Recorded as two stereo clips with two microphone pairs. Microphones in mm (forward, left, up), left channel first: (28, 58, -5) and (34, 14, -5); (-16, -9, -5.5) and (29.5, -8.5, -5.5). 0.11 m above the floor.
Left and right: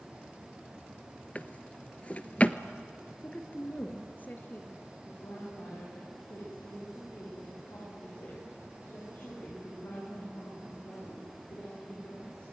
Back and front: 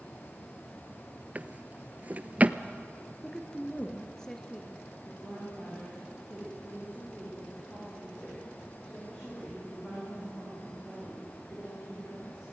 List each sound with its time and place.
1.4 s a drawer: 50° left, 0.8 m
3.2 s a woman speaking: 110° left, 2 m
5.0 s a woman speaking: 110° left, 8.5 m